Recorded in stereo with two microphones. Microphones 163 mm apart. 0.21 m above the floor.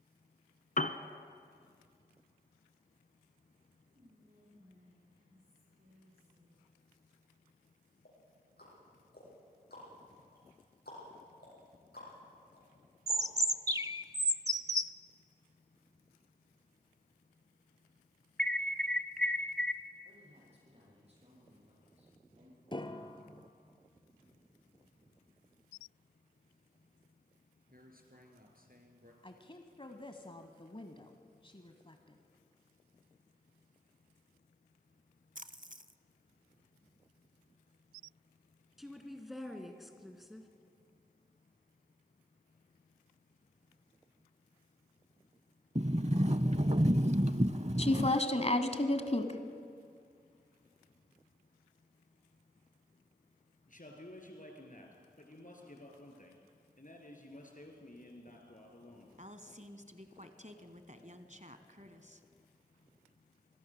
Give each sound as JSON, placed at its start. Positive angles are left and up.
{"t": 0.8, "sound": "a piano", "side_deg": 60, "distance_m": 1.0}
{"t": 4.0, "sound": "whispering", "side_deg": -65, "distance_m": 8.0}
{"t": 8.1, "sound": "ticking", "side_deg": 80, "distance_m": 9.5}
{"t": 13.1, "sound": "a bird", "side_deg": -20, "distance_m": 0.5}
{"t": 18.4, "sound": "an alarm", "side_deg": 5, "distance_m": 1.1}
{"t": 20.1, "sound": "a man speaking", "side_deg": -40, "distance_m": 9.0}
{"t": 22.7, "sound": "a piano", "side_deg": 30, "distance_m": 1.3}
{"t": 27.7, "sound": "a man speaking", "side_deg": -65, "distance_m": 3.5}
{"t": 29.2, "sound": "a woman speaking", "side_deg": 35, "distance_m": 1.2}
{"t": 35.4, "sound": "a splash", "side_deg": -50, "distance_m": 0.6}
{"t": 38.8, "sound": "a woman speaking", "side_deg": 0, "distance_m": 2.5}
{"t": 45.8, "sound": "a sliding door", "side_deg": -45, "distance_m": 0.5}
{"t": 47.8, "sound": "a woman speaking", "side_deg": 40, "distance_m": 1.5}
{"t": 53.7, "sound": "a man speaking", "side_deg": 55, "distance_m": 3.5}
{"t": 59.2, "sound": "a woman speaking", "side_deg": -50, "distance_m": 1.5}